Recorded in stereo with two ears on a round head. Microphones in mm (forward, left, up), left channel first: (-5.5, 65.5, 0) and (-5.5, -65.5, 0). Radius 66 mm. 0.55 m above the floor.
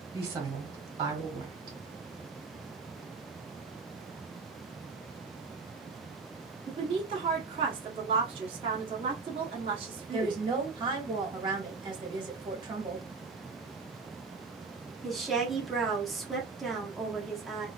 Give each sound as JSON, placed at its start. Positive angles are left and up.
{"t": 0.1, "sound": "a woman speaking", "side_deg": -15, "distance_m": 1.2}
{"t": 6.7, "sound": "a woman speaking", "side_deg": -40, "distance_m": 1.1}
{"t": 10.1, "sound": "a woman speaking", "side_deg": -30, "distance_m": 1.1}
{"t": 15.0, "sound": "a woman speaking", "side_deg": 0, "distance_m": 0.7}